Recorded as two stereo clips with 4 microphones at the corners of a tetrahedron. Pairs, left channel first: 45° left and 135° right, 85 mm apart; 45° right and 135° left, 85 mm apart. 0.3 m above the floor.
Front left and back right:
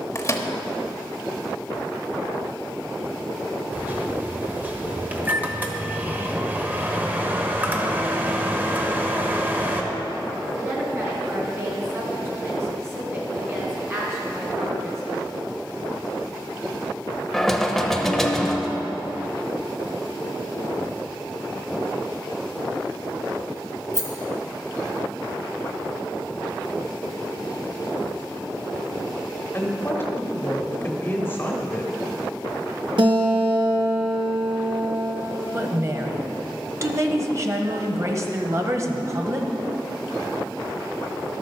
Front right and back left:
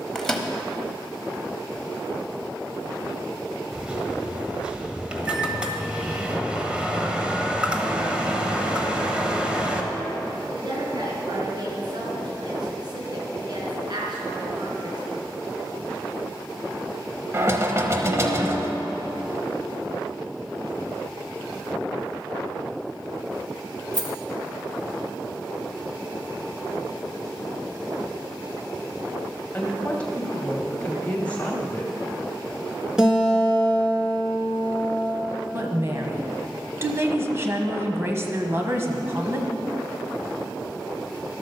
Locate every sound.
0.1 s a microwave: 35° left, 1.1 m
3.7 s a microwave: 165° right, 1.3 m
10.5 s a woman speaking: 165° left, 4 m
17.3 s knocking: 130° left, 1.0 m
23.9 s a rattle: 130° right, 1.8 m
29.5 s a woman speaking: 10° left, 1.2 m
33.0 s a guitar: 145° right, 3.5 m
35.5 s a woman speaking: 175° right, 1.4 m